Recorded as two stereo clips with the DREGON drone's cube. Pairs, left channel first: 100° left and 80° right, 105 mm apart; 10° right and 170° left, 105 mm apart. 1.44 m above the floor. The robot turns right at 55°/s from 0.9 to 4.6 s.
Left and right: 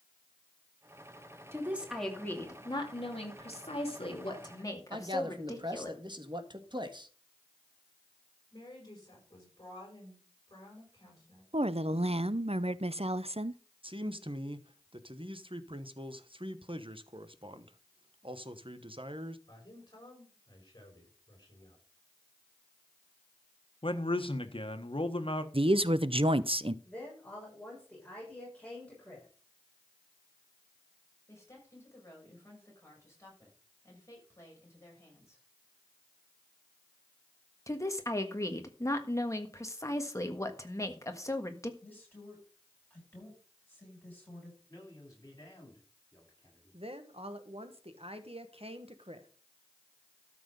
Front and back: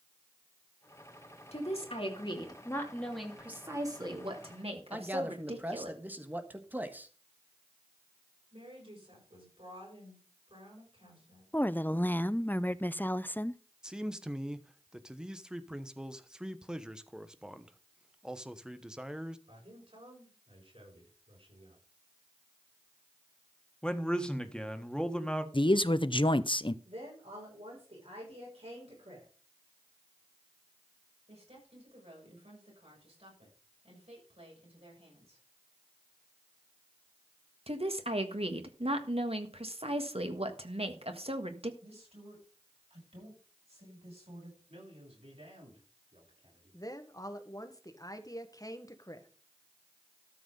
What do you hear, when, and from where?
1.5 s a woman speaking: 15° right, 3 m; by 5.9 s 155° left, 3 m
4.9 s a man speaking: 115° right, 1.4 m
8.5 s a woman speaking: 150° left, 7 m
11.5 s a woman speaking: 85° right, 0.5 m
13.8 s a man speaking: 105° right, 1.0 m
19.5 s a man speaking: 150° left, 6.5 m
23.8 s a man speaking: 70° left, 1.3 m
25.5 s a man speaking: 50° right, 0.6 m
26.9 s a woman speaking: straight behind, 6.5 m
31.3 s a woman speaking: 165° left, 7 m
37.7 s a woman speaking: 160° left, 1.5 m
41.8 s a woman speaking: 175° left, 9.5 m
44.7 s a man speaking: 160° left, 8 m
46.7 s a woman speaking: 65° right, 1.5 m